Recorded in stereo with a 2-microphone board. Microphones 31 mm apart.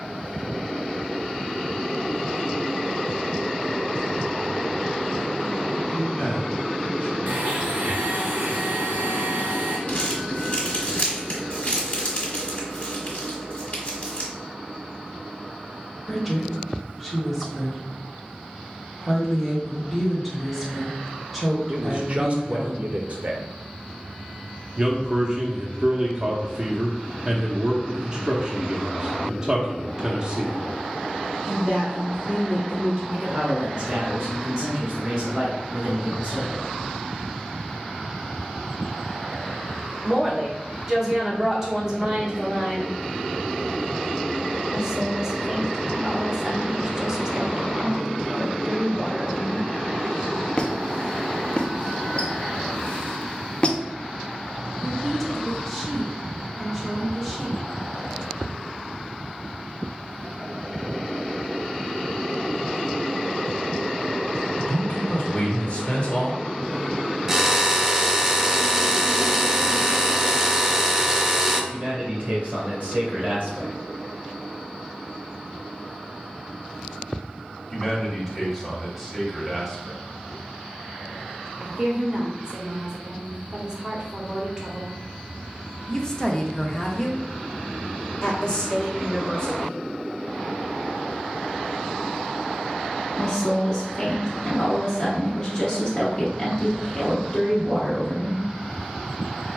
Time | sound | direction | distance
5.9 | a man speaking | 40° left (ahead or behind) | 1.7 m
7.3 | a blender | 60° right (ahead or behind) | 1.2 m
9.9 | crumpling | 40° left (ahead or behind) | 1.4 m
16.1 | a woman speaking | centre (ahead or behind) | 1.1 m
21.7 | a man speaking | 40° right (ahead or behind) | 0.8 m
24.8 | a man speaking | 20° right (ahead or behind) | 0.7 m
31.5 | a woman speaking | 50° right (ahead or behind) | 2 m
33.1 | a man speaking | 20° right (ahead or behind) | 1.5 m
40.0 | a woman speaking | 15° right (ahead or behind) | 1.2 m
44.7 | a woman speaking | 20° right (ahead or behind) | 0.7 m
50.6 | a squeak | 35° left (ahead or behind) | 0.5 m
54.8 | a woman speaking | 5° left (ahead or behind) | 0.7 m
64.7 | a man speaking | 35° left (ahead or behind) | 1.1 m
67.3 | a drill | 10° right (ahead or behind) | 0.5 m
71.7 | a man speaking | 40° right (ahead or behind) | 2 m
77.7 | a man speaking | centre (ahead or behind) | 1.3 m
81.6 | a woman speaking | 25° right (ahead or behind) | 0.9 m
85.9 | a woman speaking | 20° left (ahead or behind) | 0.7 m
88.2 | a woman speaking | 30° left (ahead or behind) | 1.5 m
93.2 | a woman speaking | 25° left (ahead or behind) | 1.0 m